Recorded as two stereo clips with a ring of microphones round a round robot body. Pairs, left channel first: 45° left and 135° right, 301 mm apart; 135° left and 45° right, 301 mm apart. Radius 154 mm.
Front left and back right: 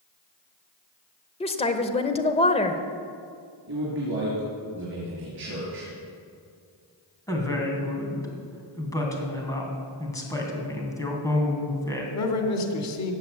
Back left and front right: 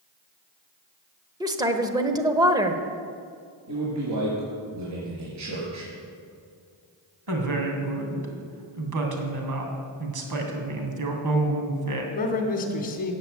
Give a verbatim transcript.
Your stivers went into the water. Very good. You buttoned them up, in spite of being with your own fit. Reverend Mister C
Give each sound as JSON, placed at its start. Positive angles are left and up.
{"t": 1.4, "sound": "a woman speaking", "azimuth_deg": 10, "distance_m": 1.0}
{"t": 3.7, "sound": "a man speaking", "azimuth_deg": -85, "distance_m": 5.0}
{"t": 7.3, "sound": "a woman speaking", "azimuth_deg": -35, "distance_m": 3.0}
{"t": 12.1, "sound": "a man speaking", "azimuth_deg": 75, "distance_m": 2.0}